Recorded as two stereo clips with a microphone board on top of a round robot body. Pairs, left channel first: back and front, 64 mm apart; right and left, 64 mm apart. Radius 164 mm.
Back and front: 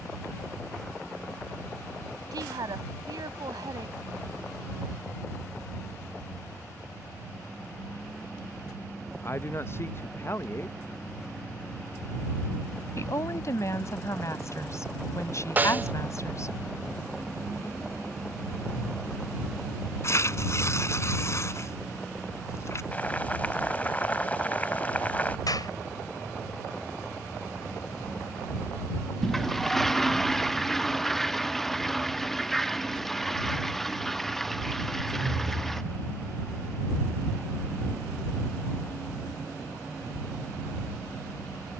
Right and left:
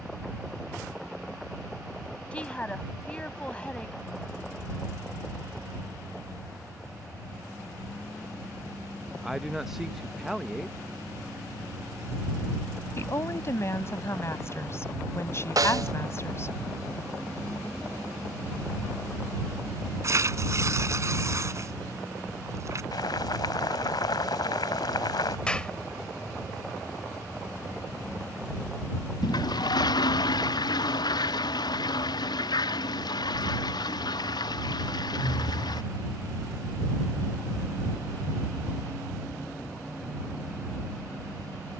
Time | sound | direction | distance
2.3 | a woman speaking | 15° right | ?
9.2 | a man speaking | 175° left | ?
13.0 | a woman speaking | 140° right | ?
15.6 | a snare drum | 65° left | ?
20.0 | tearing paper | 135° left | ?
22.9 | boiling | 110° right | ?
25.5 | a clap | 165° right | ?
29.2 | a toilet flushing | 95° right | ?